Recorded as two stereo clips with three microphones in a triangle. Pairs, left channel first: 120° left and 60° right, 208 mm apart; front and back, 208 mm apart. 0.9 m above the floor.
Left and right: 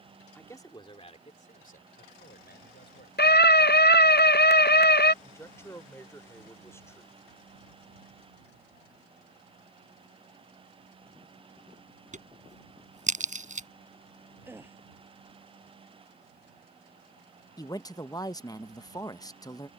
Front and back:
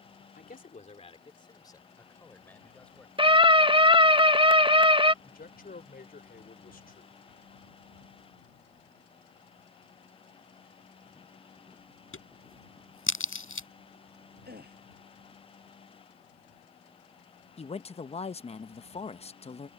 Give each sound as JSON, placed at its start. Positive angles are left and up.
{"t": 0.3, "sound": "a man speaking", "azimuth_deg": 40}
{"t": 3.2, "sound": "a scream", "azimuth_deg": 125}
{"t": 5.2, "sound": "a man speaking", "azimuth_deg": 45}
{"t": 12.1, "sound": "a crack", "azimuth_deg": -5}
{"t": 14.4, "sound": "a gasp", "azimuth_deg": -140}
{"t": 17.6, "sound": "a man speaking", "azimuth_deg": 50}